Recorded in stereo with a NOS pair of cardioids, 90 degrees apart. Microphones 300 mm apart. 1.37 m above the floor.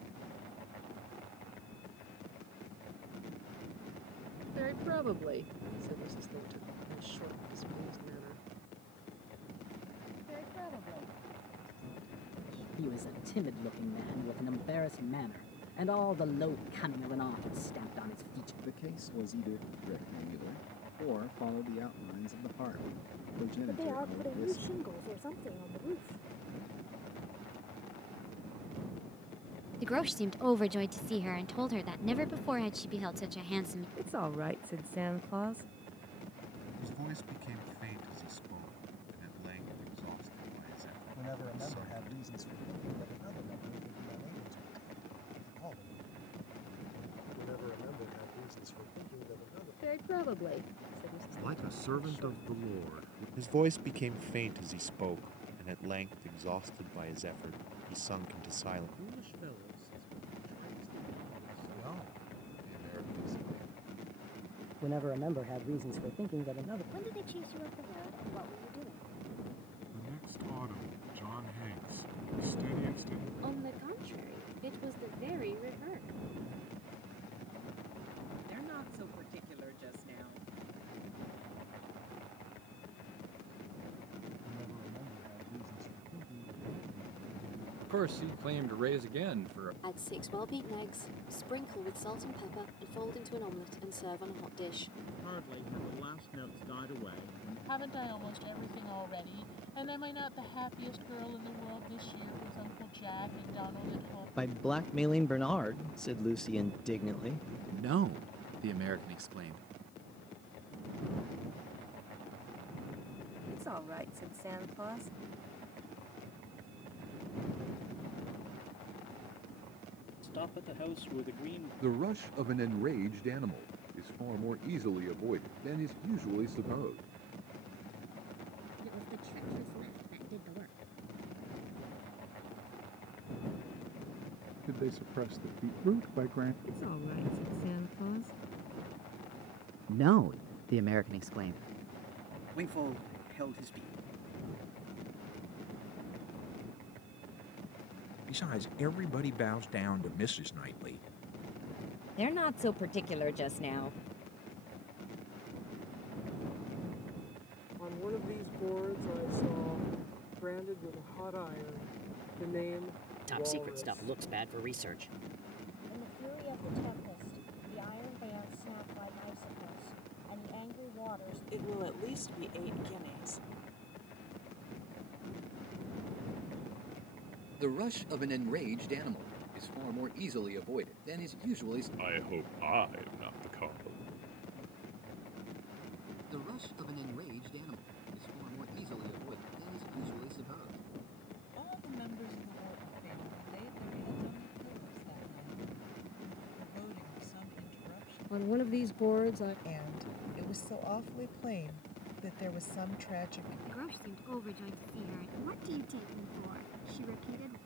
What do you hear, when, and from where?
4.6 s a woman speaking: 50° right
10.3 s a woman speaking: 5° left
12.8 s a man speaking: 35° left
18.6 s a man speaking: 60° left
23.7 s a woman speaking: 10° left
29.8 s a woman speaking: straight ahead
34.0 s a woman speaking: 5° right
36.8 s a man speaking: 40° right
41.1 s a man speaking: 10° left
47.4 s a man speaking: 60° left
49.8 s a woman speaking: 60° left
51.4 s a man speaking: 60° right
53.4 s a man speaking: 25° right
59.0 s a man speaking: 30° right
61.6 s a man speaking: 15° right
64.8 s a man speaking: 5° right
66.9 s a woman speaking: 5° left
69.9 s a man speaking: 5° right
73.4 s a woman speaking: 35° right
78.5 s a woman speaking: 45° right
84.4 s a man speaking: 10° right
87.8 s a man speaking: 60° right
89.8 s a woman speaking: 15° left
95.2 s a woman speaking: 15° left
97.7 s a woman speaking: 15° left
104.4 s a man speaking: straight ahead
107.7 s a man speaking: 50° right
113.5 s a woman speaking: 10° right
120.2 s a man speaking: 30° left
121.8 s a man speaking: 40° right
128.8 s a woman speaking: 65° right
134.7 s a man speaking: 40° right
136.6 s a woman speaking: 30° left
139.9 s a man speaking: 55° right
142.6 s a man speaking: 40° right
148.3 s a man speaking: 45° left
152.2 s a woman speaking: 25° left
157.8 s a woman speaking: 10° left
163.3 s a man speaking: 30° right
165.9 s a woman speaking: 20° left
171.5 s a woman speaking: 20° left
177.6 s a man speaking: 30° right
182.0 s a man speaking: 30° right
186.3 s a man speaking: 15° right
191.6 s a woman speaking: 35° left
198.3 s a woman speaking: 35° left
199.7 s a woman speaking: 30° left
203.7 s a woman speaking: 5° left
205.4 s a woman speaking: 45° right